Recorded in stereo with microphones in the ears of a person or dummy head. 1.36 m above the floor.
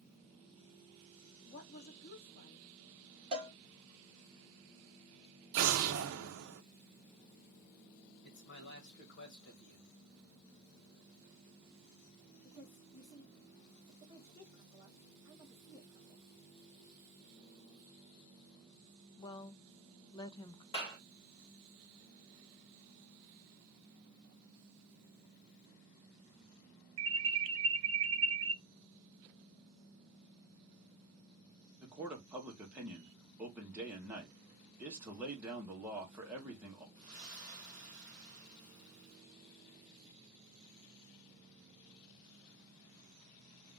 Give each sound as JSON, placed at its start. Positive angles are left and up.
{"t": 1.4, "sound": "a woman speaking", "side_deg": 60, "distance_m": 0.9}
{"t": 3.3, "sound": "a cowbell", "side_deg": -30, "distance_m": 1.0}
{"t": 5.5, "sound": "an explosion", "side_deg": -75, "distance_m": 0.5}
{"t": 8.2, "sound": "a man speaking", "side_deg": 55, "distance_m": 1.4}
{"t": 12.4, "sound": "a woman speaking", "side_deg": 50, "distance_m": 2.0}
{"t": 19.2, "sound": "a woman speaking", "side_deg": 20, "distance_m": 0.6}
{"t": 20.7, "sound": "a clap", "side_deg": 20, "distance_m": 1.8}
{"t": 27.0, "sound": "an alarm", "side_deg": -25, "distance_m": 0.7}
{"t": 31.8, "sound": "a man speaking", "side_deg": -15, "distance_m": 1.0}
{"t": 37.0, "sound": "a splash", "side_deg": 0, "distance_m": 1.8}